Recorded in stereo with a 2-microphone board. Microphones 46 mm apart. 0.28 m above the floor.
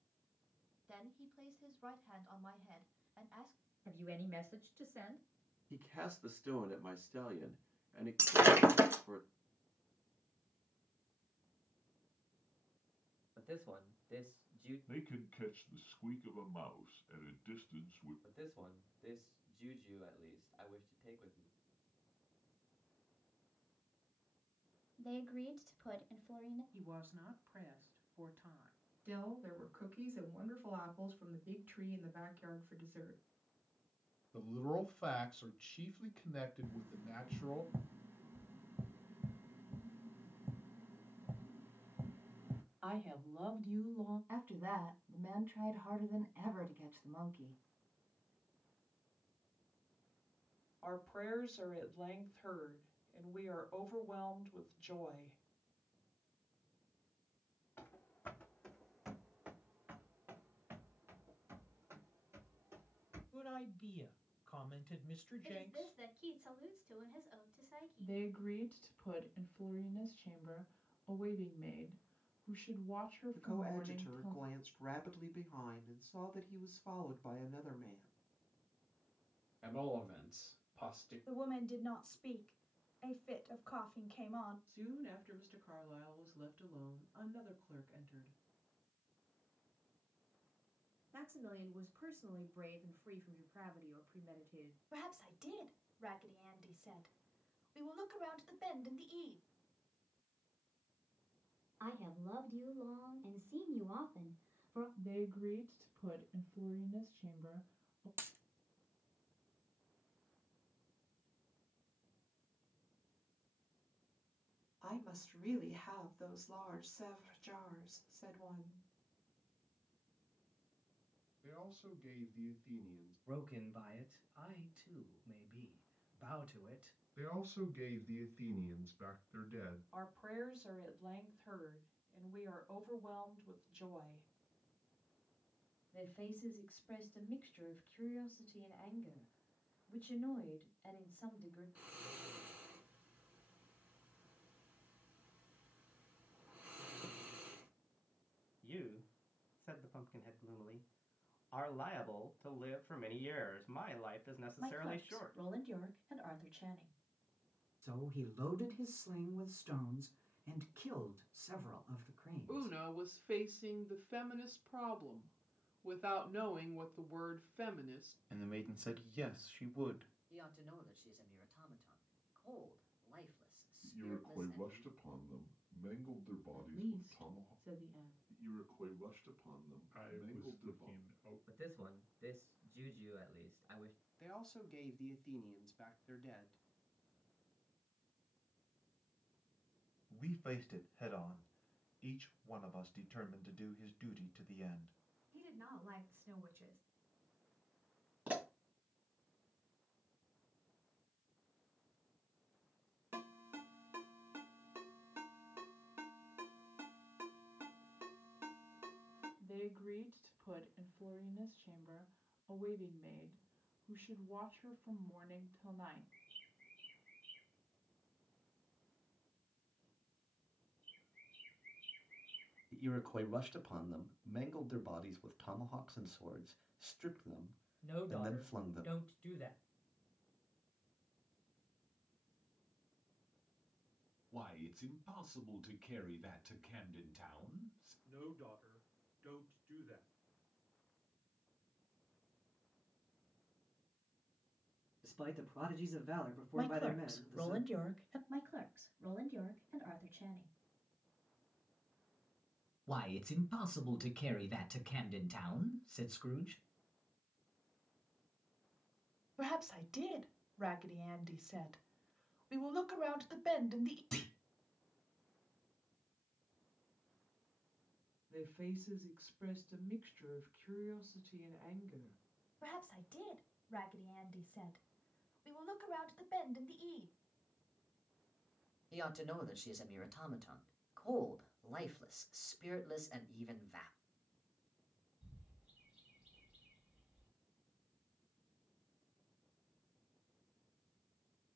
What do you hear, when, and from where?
0.9 s a woman speaking: 20° right (ahead or behind), 1.6 m
3.9 s a woman speaking: 60° right (ahead or behind), 2 m
5.7 s a man speaking: 45° right (ahead or behind), 1.8 m
8.2 s breaking glass: 70° right (ahead or behind), 1.1 m
13.4 s a man speaking: 30° right (ahead or behind), 1.3 m
14.9 s a man speaking: 35° left (ahead or behind), 1.1 m
18.2 s a man speaking: 5° right (ahead or behind), 1.6 m
25.0 s a woman speaking: centre (ahead or behind), 1.1 m
26.7 s a woman speaking: 55° right (ahead or behind), 1.4 m
29.1 s a woman speaking: 45° right (ahead or behind), 2.0 m
34.3 s a man speaking: 20° left (ahead or behind), 1.0 m
36.6 s tapping: 60° right (ahead or behind), 0.9 m
42.8 s a woman speaking: 25° right (ahead or behind), 1.2 m
44.3 s a woman speaking: 45° right (ahead or behind), 2 m
50.8 s a woman speaking: 10° left (ahead or behind), 1.6 m
57.8 s running footsteps: 50° left (ahead or behind), 1.0 m; by 63.2 s 70° right (ahead or behind), 2.5 m
63.3 s a man speaking: 20° left (ahead or behind), 1.0 m
65.4 s a woman speaking: 20° right (ahead or behind), 2 m
68.0 s a woman speaking: 30° left (ahead or behind), 1.7 m
73.3 s a woman speaking: 35° left (ahead or behind), 1.4 m
79.6 s a man speaking: 10° right (ahead or behind), 1.6 m
81.3 s a woman speaking: 20° left (ahead or behind), 1.1 m
84.7 s a woman speaking: 40° right (ahead or behind), 3 m
91.1 s a woman speaking: 60° right (ahead or behind), 2 m
94.9 s a woman speaking: 10° right (ahead or behind), 1.2 m
101.8 s a woman speaking: 55° right (ahead or behind), 2.5 m
105.0 s a woman speaking: 60° right (ahead or behind), 2.5 m
108.2 s a dropped coin: 65° right (ahead or behind), 1.0 m
114.8 s a woman speaking: 5° left (ahead or behind), 1.4 m
121.4 s a man speaking: 20° right (ahead or behind), 1.4 m
123.3 s a man speaking: 25° right (ahead or behind), 1.2 m
127.2 s a man speaking: 60° right (ahead or behind), 3 m
129.9 s a woman speaking: 15° right (ahead or behind), 2 m
135.9 s a woman speaking: 25° left (ahead or behind), 1.7 m
141.8 s snoring: 30° right (ahead or behind), 2 m
148.6 s a man speaking: 40° left (ahead or behind), 1.2 m
154.6 s a woman speaking: 10° right (ahead or behind), 1.6 m
157.8 s a woman speaking: 65° right (ahead or behind), 3 m
162.5 s a woman speaking: 35° right (ahead or behind), 1.3 m
168.3 s a man speaking: 25° right (ahead or behind), 1.1 m
170.3 s a man speaking: 30° right (ahead or behind), 1.7 m
173.8 s a man speaking: 25° right (ahead or behind), 1.9 m
176.5 s a woman speaking: 30° right (ahead or behind), 2.5 m
178.3 s a man speaking: 40° right (ahead or behind), 2 m
179.9 s a man speaking: 25° right (ahead or behind), 3 m
181.5 s a man speaking: 60° right (ahead or behind), 3.5 m
184.2 s a man speaking: 10° left (ahead or behind), 1.1 m
190.1 s a man speaking: 25° left (ahead or behind), 1.2 m
195.3 s a woman speaking: 55° right (ahead or behind), 2.5 m
198.3 s a pop: 35° right (ahead or behind), 2 m
203.1 s a ringtone: 60° right (ahead or behind), 1.6 m
209.4 s a woman speaking: 50° right (ahead or behind), 1.7 m
216.1 s a bird: 25° left (ahead or behind), 1.7 m
222.7 s a man speaking: 15° right (ahead or behind), 1.2 m
227.8 s a woman speaking: 25° left (ahead or behind), 1.0 m
234.3 s a man speaking: 10° right (ahead or behind), 1.1 m
238.1 s a woman speaking: 45° right (ahead or behind), 2.5 m
245.0 s a man speaking: 20° right (ahead or behind), 1.5 m
246.6 s a woman speaking: centre (ahead or behind), 0.9 m
248.3 s a woman speaking: 60° right (ahead or behind), 3 m
252.9 s a man speaking: 20° left (ahead or behind), 1.3 m
259.4 s a woman speaking: 10° right (ahead or behind), 0.9 m
264.1 s a clunk: 10° left (ahead or behind), 1.5 m
268.3 s a woman speaking: 45° right (ahead or behind), 1.7 m
272.6 s a woman speaking: 25° left (ahead or behind), 1.0 m
278.9 s a man speaking: centre (ahead or behind), 1.3 m
285.2 s a bird: 20° right (ahead or behind), 2.5 m